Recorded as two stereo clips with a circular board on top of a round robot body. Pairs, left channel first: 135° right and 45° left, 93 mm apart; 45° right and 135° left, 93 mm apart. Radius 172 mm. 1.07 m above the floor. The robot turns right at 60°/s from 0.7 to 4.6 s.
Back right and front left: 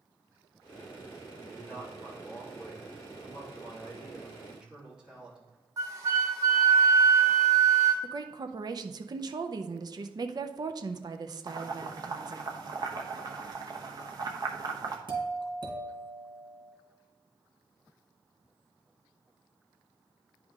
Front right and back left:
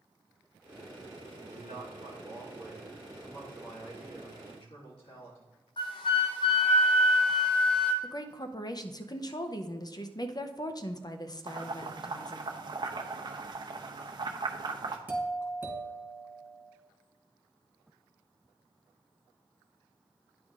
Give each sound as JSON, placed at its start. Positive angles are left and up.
{"t": 1.4, "sound": "a man speaking", "azimuth_deg": 130, "distance_m": 3.5}
{"t": 5.8, "sound": "a flute", "azimuth_deg": -10, "distance_m": 0.6}
{"t": 8.0, "sound": "a woman speaking", "azimuth_deg": 0, "distance_m": 0.7}
{"t": 11.5, "sound": "boiling", "azimuth_deg": 95, "distance_m": 0.8}
{"t": 15.1, "sound": "a doorbell", "azimuth_deg": 65, "distance_m": 2.5}